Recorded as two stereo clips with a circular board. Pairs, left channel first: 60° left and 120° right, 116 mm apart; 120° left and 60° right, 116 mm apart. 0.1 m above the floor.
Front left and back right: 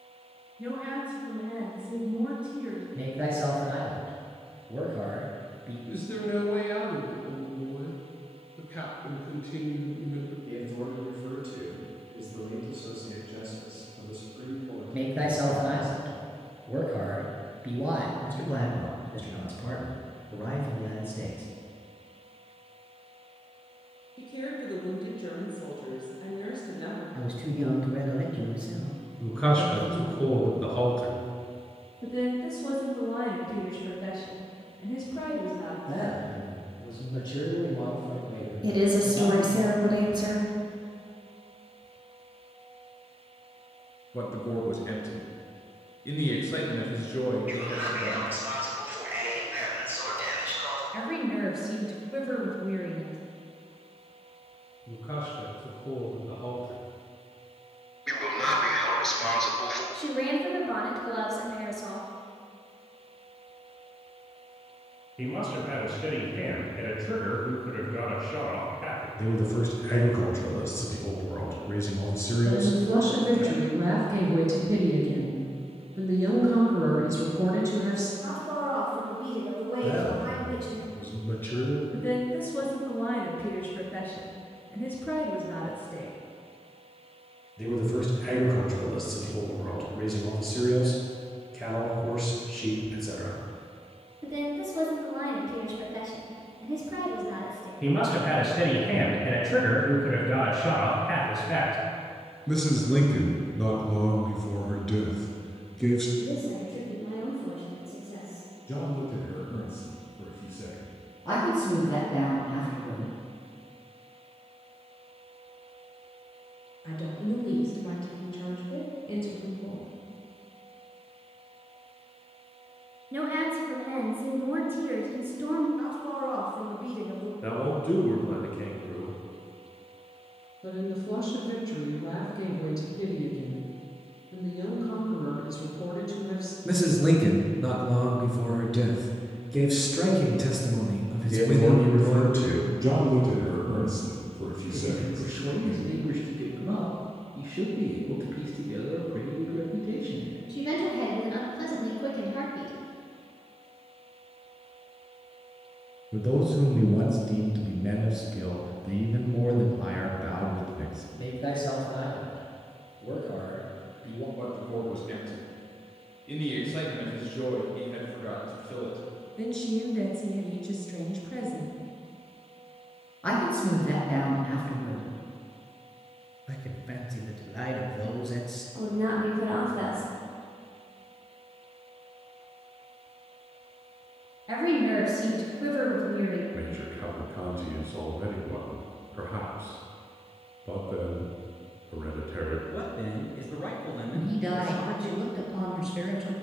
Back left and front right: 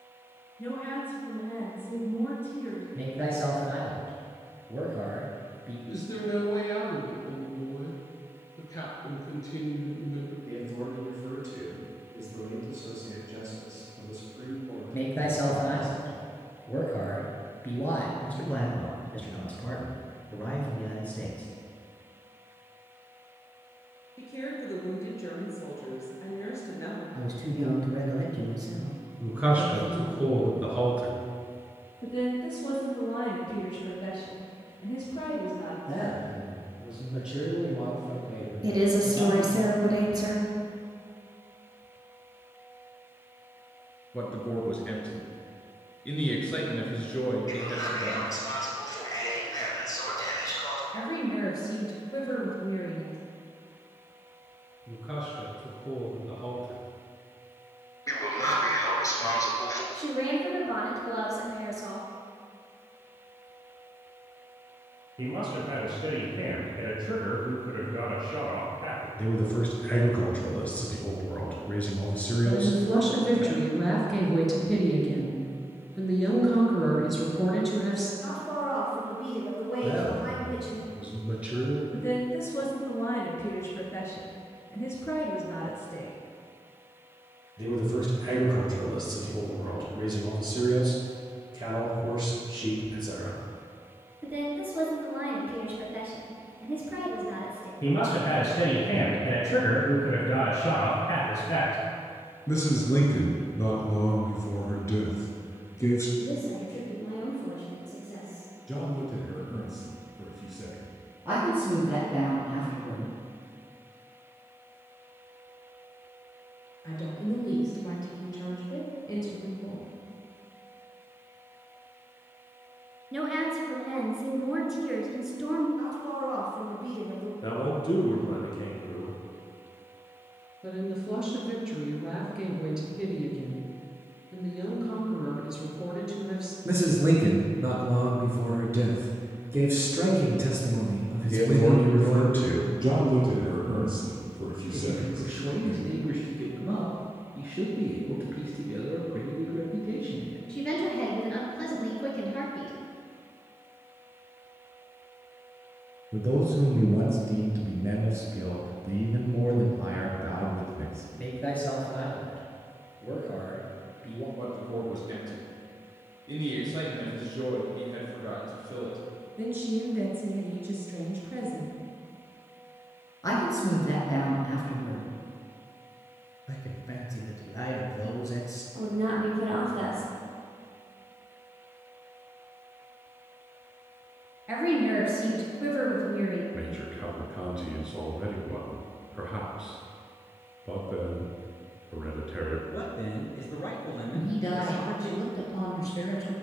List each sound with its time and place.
0.6 s a woman speaking: 170° left, 1.8 m
3.0 s a man speaking: 90° right, 1.3 m
5.9 s a woman speaking: 120° left, 1.5 m
10.4 s a man speaking: 115° right, 2.5 m
14.9 s a man speaking: 170° left, 1.5 m
18.2 s a man speaking: 70° left, 1.6 m
24.2 s a woman speaking: 70° left, 1.6 m
27.1 s a man speaking: 50° right, 1.4 m
29.2 s a man speaking: 5° right, 1.3 m
32.0 s a woman speaking: 105° left, 1.5 m
35.9 s a man speaking: 20° left, 2.5 m
38.6 s a woman speaking: 95° right, 1.4 m
44.1 s a man speaking: 55° left, 1.2 m
47.5 s a man speaking: 170° left, 1.7 m
50.9 s a woman speaking: 155° left, 1.7 m
54.9 s a man speaking: 30° left, 1.5 m
58.1 s a man speaking: 140° left, 1.3 m
59.9 s a woman speaking: 25° right, 1.8 m
65.2 s a man speaking: 35° right, 1.6 m
69.2 s a man speaking: 60° left, 1.2 m
72.5 s a woman speaking: 150° right, 1.8 m
78.2 s a woman speaking: 140° right, 1.8 m
79.8 s a man speaking: 5° left, 1.4 m
81.9 s a woman speaking: 110° left, 1.1 m
87.6 s a man speaking: 30° right, 2.5 m
94.2 s a woman speaking: 115° right, 1.8 m
97.8 s a man speaking: 145° left, 1.6 m
102.5 s a man speaking: 145° left, 1.3 m
106.2 s a woman speaking: 70° left, 2.5 m
108.7 s a man speaking: 25° left, 1.3 m
111.2 s a woman speaking: 5° left, 2.5 m
116.8 s a woman speaking: 75° left, 2.5 m
123.1 s a woman speaking: 135° right, 1.1 m
125.8 s a woman speaking: 45° right, 1.5 m
127.4 s a man speaking: 125° left, 1.4 m
130.6 s a woman speaking: 20° left, 1.7 m
136.7 s a man speaking: 30° right, 1.4 m
141.3 s a man speaking: 85° left, 1.6 m
142.8 s a man speaking: 75° right, 1.8 m
144.7 s a man speaking: 100° right, 1.1 m
150.5 s a woman speaking: 45° left, 2 m
156.1 s a man speaking: 40° right, 1.3 m
161.2 s a man speaking: 50° left, 1.9 m
164.4 s a man speaking: 20° right, 2 m
169.4 s a woman speaking: 15° right, 1.3 m
173.2 s a woman speaking: 125° left, 1.6 m
176.5 s a man speaking: 145° left, 1.2 m
178.8 s a woman speaking: 55° right, 2 m
184.5 s a woman speaking: 115° right, 1.9 m
186.5 s a man speaking: 130° right, 1.1 m
192.7 s a man speaking: 105° left, 1.1 m
194.1 s a woman speaking: 155° left, 1.6 m